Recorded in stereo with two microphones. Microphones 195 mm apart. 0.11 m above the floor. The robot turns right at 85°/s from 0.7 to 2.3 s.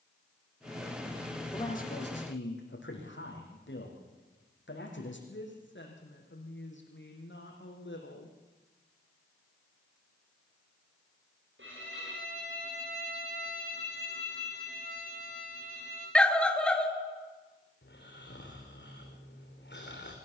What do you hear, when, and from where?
1.5 s a man speaking: 25° left, 5.5 m; by 5.2 s 90° left, 5.5 m
5.3 s a woman speaking: 75° left (ahead or behind), 5 m
11.6 s a violin: 80° right, 7.5 m
16.1 s a scream: 5° left (ahead or behind), 2 m
17.8 s snoring: 65° left (ahead or behind), 5.5 m